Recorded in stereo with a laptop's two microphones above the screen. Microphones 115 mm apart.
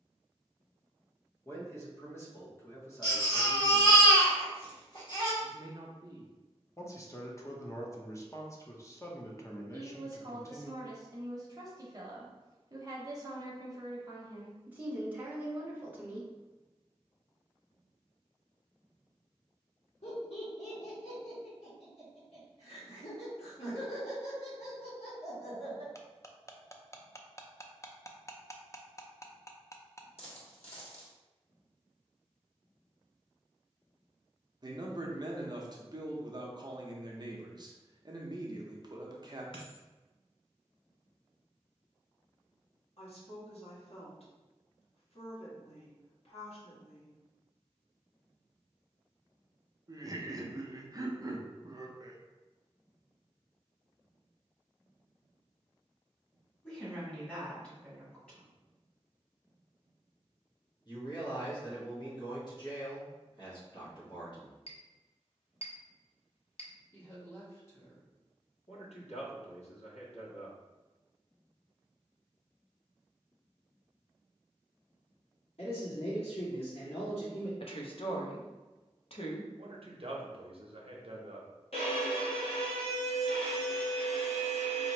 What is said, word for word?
When is it permissible to emphasize everything in the dictionary? It may not be. Once he started toward the north in response to a sudden He determination was to called the continue. smartest, and he was a trusty fellow, who had this honor conferred upon him. It seems entirely wonderful to me. They numbered men enough to build without calling in their neighbors, and immediately put up a cap. I spoke as I felt, fervently, passionately. We can remedy that, declared Uncle Tom. You realize that it will mean going to jail? Asked Doctor Barton. He had left her. One or two doubtful places I had dug up. Edison's native sweetness and knowledge of human... A true story. Two. One or two doubtful places I had dug up.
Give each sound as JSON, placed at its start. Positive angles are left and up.
{"t": 1.4, "sound": "a man speaking", "side_deg": 25, "distance_m": 1.0}
{"t": 3.0, "sound": "a baby crying", "side_deg": 40, "distance_m": 1.1}
{"t": 5.4, "sound": "a man speaking", "side_deg": -40, "distance_m": 0.7}
{"t": 6.8, "sound": "a man speaking", "side_deg": 25, "distance_m": 0.7}
{"t": 9.7, "sound": "a woman speaking", "side_deg": -35, "distance_m": 1.0}
{"t": 14.7, "sound": "a woman speaking", "side_deg": -15, "distance_m": 1.1}
{"t": 20.0, "sound": "laughter", "side_deg": 70, "distance_m": 1.9}
{"t": 25.9, "sound": "cutlery clinking", "side_deg": 25, "distance_m": 0.5}
{"t": 30.2, "sound": "a dropped coin", "side_deg": 65, "distance_m": 1.4}
{"t": 34.6, "sound": "a man speaking", "side_deg": -40, "distance_m": 0.7}
{"t": 39.5, "sound": "a dropped coin", "side_deg": 50, "distance_m": 1.2}
{"t": 43.0, "sound": "a woman speaking", "side_deg": 65, "distance_m": 1.6}
{"t": 49.9, "sound": "laughter", "side_deg": -35, "distance_m": 0.5}
{"t": 56.6, "sound": "a woman speaking", "side_deg": 10, "distance_m": 2.0}
{"t": 60.9, "sound": "a man speaking", "side_deg": 40, "distance_m": 1.2}
{"t": 64.7, "sound": "a clink", "side_deg": 60, "distance_m": 0.6}
{"t": 66.9, "sound": "a woman speaking", "side_deg": 25, "distance_m": 1.7}
{"t": 68.7, "sound": "a man speaking", "side_deg": 70, "distance_m": 1.4}
{"t": 75.6, "sound": "a man speaking", "side_deg": 55, "distance_m": 1.6}
{"t": 77.6, "sound": "a woman speaking", "side_deg": 55, "distance_m": 0.7}
{"t": 79.6, "sound": "a man speaking", "side_deg": -55, "distance_m": 0.8}
{"t": 81.7, "sound": "a violin", "side_deg": 70, "distance_m": 1.8}